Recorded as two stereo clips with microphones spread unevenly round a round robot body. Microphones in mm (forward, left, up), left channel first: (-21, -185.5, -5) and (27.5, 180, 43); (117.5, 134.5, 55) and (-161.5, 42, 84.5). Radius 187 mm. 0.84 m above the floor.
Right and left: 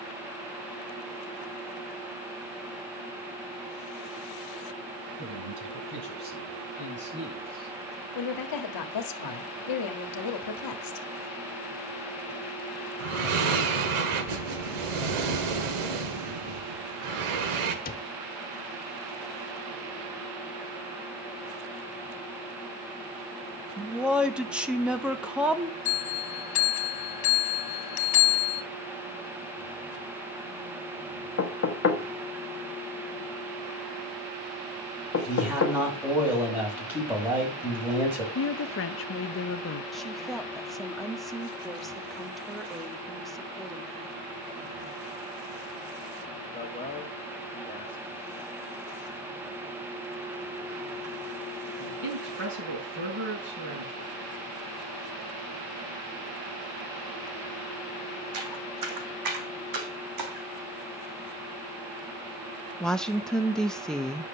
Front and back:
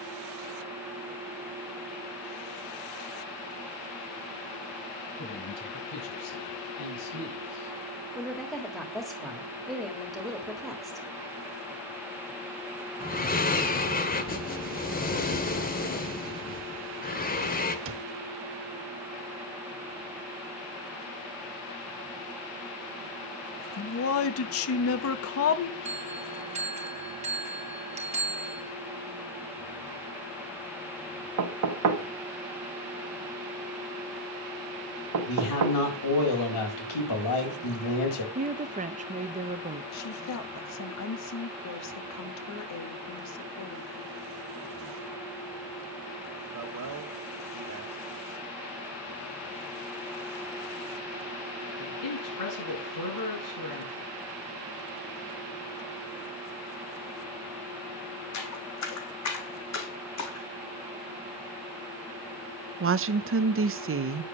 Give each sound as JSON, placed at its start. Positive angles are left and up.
{"t": 5.2, "sound": "a man speaking", "azimuth_deg": 30, "distance_m": 5.5}
{"t": 8.2, "sound": "a woman speaking", "azimuth_deg": -70, "distance_m": 1.7}
{"t": 13.0, "sound": "breathing", "azimuth_deg": 80, "distance_m": 2.0}
{"t": 17.9, "sound": "a cupboard door", "azimuth_deg": -165, "distance_m": 0.6}
{"t": 23.8, "sound": "a man speaking", "azimuth_deg": -10, "distance_m": 1.1}
{"t": 25.9, "sound": "a bell", "azimuth_deg": -90, "distance_m": 1.8}
{"t": 31.4, "sound": "knocking", "azimuth_deg": -145, "distance_m": 1.4}
{"t": 35.3, "sound": "a man speaking", "azimuth_deg": -5, "distance_m": 5.0}
{"t": 38.4, "sound": "a woman speaking", "azimuth_deg": -100, "distance_m": 0.7}
{"t": 39.9, "sound": "a woman speaking", "azimuth_deg": -10, "distance_m": 1.3}
{"t": 46.5, "sound": "a man speaking", "azimuth_deg": -155, "distance_m": 1.5}
{"t": 51.8, "sound": "a man speaking", "azimuth_deg": 20, "distance_m": 8.5}
{"t": 58.3, "sound": "footsteps", "azimuth_deg": 45, "distance_m": 3.0}
{"t": 62.8, "sound": "a woman speaking", "azimuth_deg": -175, "distance_m": 0.7}